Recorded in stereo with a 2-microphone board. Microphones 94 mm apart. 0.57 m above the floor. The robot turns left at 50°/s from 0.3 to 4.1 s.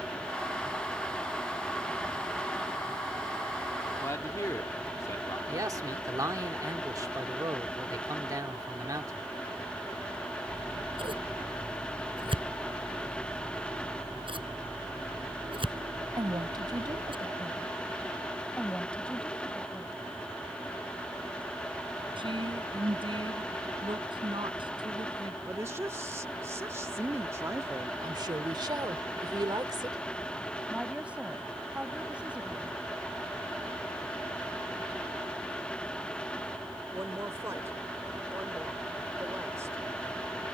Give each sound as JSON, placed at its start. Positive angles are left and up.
{"t": 4.0, "sound": "a man speaking", "side_deg": 25}
{"t": 5.5, "sound": "a man speaking", "side_deg": -35}
{"t": 10.5, "sound": "scissors", "side_deg": -60}
{"t": 16.2, "sound": "a woman speaking", "side_deg": -45}
{"t": 18.6, "sound": "a woman speaking", "side_deg": 10}
{"t": 22.2, "sound": "a woman speaking", "side_deg": -55}
{"t": 25.5, "sound": "a woman speaking", "side_deg": -30}
{"t": 28.0, "sound": "a woman speaking", "side_deg": -45}
{"t": 30.7, "sound": "a woman speaking", "side_deg": -15}
{"t": 36.9, "sound": "a woman speaking", "side_deg": -30}